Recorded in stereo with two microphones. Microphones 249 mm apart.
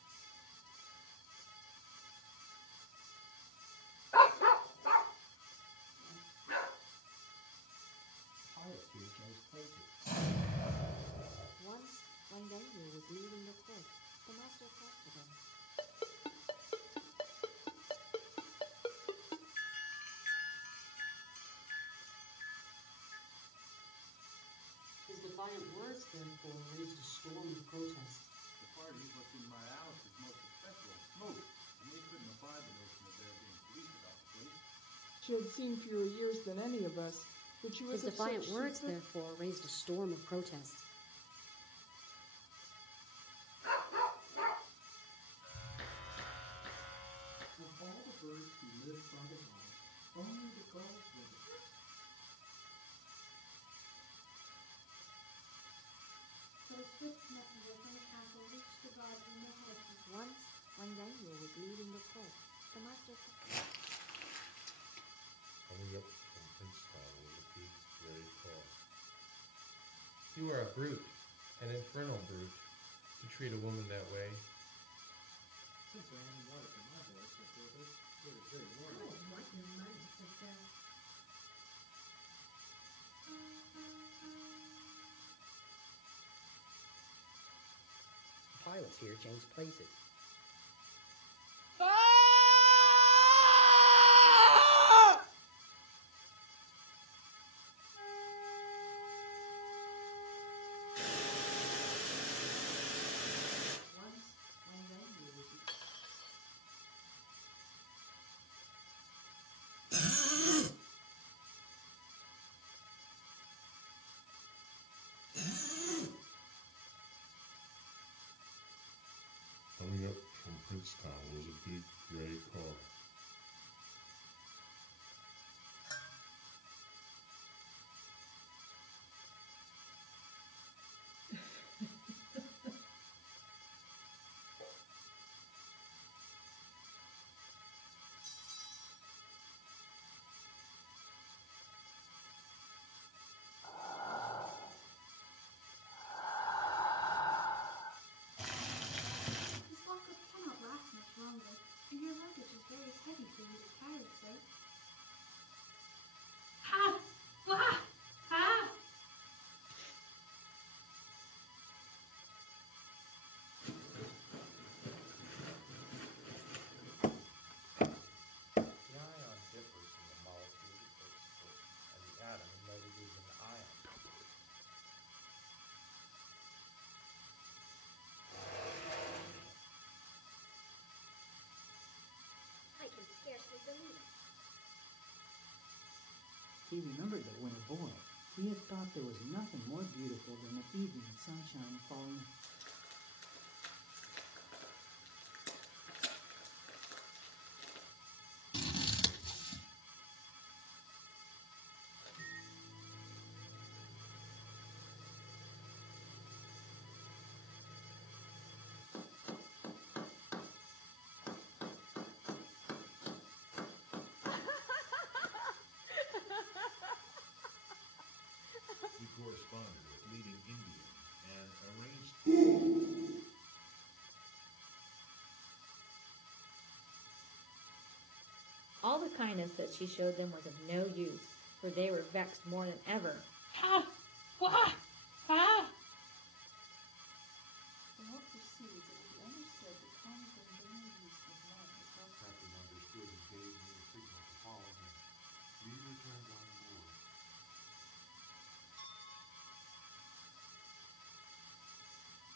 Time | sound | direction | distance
4.1 | a dog barking | 10° left (ahead or behind) | 0.5 m
8.4 | a man speaking | 30° right (ahead or behind) | 3 m
10.1 | an explosion | 35° left (ahead or behind) | 6.5 m
11.6 | a woman speaking | 25° left (ahead or behind) | 1.3 m
15.8 | a ringtone | 20° left (ahead or behind) | 0.8 m
19.6 | a doorbell | 30° left (ahead or behind) | 1.7 m
25.1 | a woman speaking | 15° left (ahead or behind) | 3.5 m
28.6 | a man speaking | 15° left (ahead or behind) | 4.5 m
35.2 | a woman speaking | 20° left (ahead or behind) | 1.0 m
37.9 | a woman speaking | centre (ahead or behind) | 1.2 m
43.6 | a dog barking | 65° left (ahead or behind) | 2.5 m
45.4 | a clap | 60° left (ahead or behind) | 5.5 m
47.6 | a woman speaking | 70° left (ahead or behind) | 6 m
51.5 | a gasp | 85° left | 6 m
56.7 | a woman speaking | 80° left | 10 m
60.1 | a woman speaking | 5° left (ahead or behind) | 1.2 m
63.4 | crumpling | 35° left (ahead or behind) | 4 m
65.7 | a man speaking | 35° right (ahead or behind) | 1.4 m
70.4 | a man speaking | 40° right (ahead or behind) | 1.4 m
75.9 | a man speaking | 25° left (ahead or behind) | 4.5 m
78.9 | a woman speaking | 75° left (ahead or behind) | 5 m
83.3 | a piano | 75° left (ahead or behind) | 5 m
88.5 | a man speaking | 40° left (ahead or behind) | 1.2 m
91.8 | a shout | 25° right (ahead or behind) | 0.8 m
97.9 | a flute | 35° left (ahead or behind) | 1.9 m
101.0 | a hiss | 60° left (ahead or behind) | 6 m
103.9 | a woman speaking | 75° left (ahead or behind) | 6 m
105.7 | cutlery clinking | 20° left (ahead or behind) | 0.8 m
109.9 | a zipper | 60° right (ahead or behind) | 0.8 m
115.3 | a zipper | 40° left (ahead or behind) | 3 m
119.8 | a man speaking | 40° right (ahead or behind) | 1.9 m
125.9 | a bell | 15° left (ahead or behind) | 1.0 m
131.3 | a giggle | 30° left (ahead or behind) | 3.5 m
134.6 | tapping | 55° left (ahead or behind) | 5.5 m
138.2 | a bell | 60° left (ahead or behind) | 3 m
143.6 | breathing | 15° left (ahead or behind) | 1.0 m
148.4 | boiling | centre (ahead or behind) | 2.5 m
149.7 | a woman speaking | 75° left (ahead or behind) | 3.5 m
156.6 | a scream | 80° left | 5 m
159.7 | tape being pulled | 50° left (ahead or behind) | 5.5 m
163.6 | a rattle | 80° left | 6.5 m
167.0 | hammering | 30° left (ahead or behind) | 0.7 m
168.9 | a man speaking | 20° right (ahead or behind) | 2.5 m
173.8 | whispering | 10° right (ahead or behind) | 0.7 m
178.3 | a sliding door | 45° left (ahead or behind) | 7 m
182.8 | a woman speaking | 40° left (ahead or behind) | 1.8 m
186.7 | a man speaking | 20° right (ahead or behind) | 1.2 m
192.4 | frying | 65° left (ahead or behind) | 5.5 m
198.5 | scissors | 20° left (ahead or behind) | 2 m
202.0 | a microwave | 55° left (ahead or behind) | 1.8 m
208.9 | a thud | 10° left (ahead or behind) | 1.1 m
214.3 | laughter | 15° left (ahead or behind) | 1.2 m
219.0 | a man speaking | 30° left (ahead or behind) | 4 m
222.3 | a shout | 40° right (ahead or behind) | 1.6 m
228.8 | a woman speaking | 25° right (ahead or behind) | 1.0 m
233.5 | a scream | 20° left (ahead or behind) | 0.8 m
238.0 | a woman speaking | 15° left (ahead or behind) | 2.5 m
242.2 | a man speaking | 10° left (ahead or behind) | 3.5 m
248.8 | a clink | 85° left | 8 m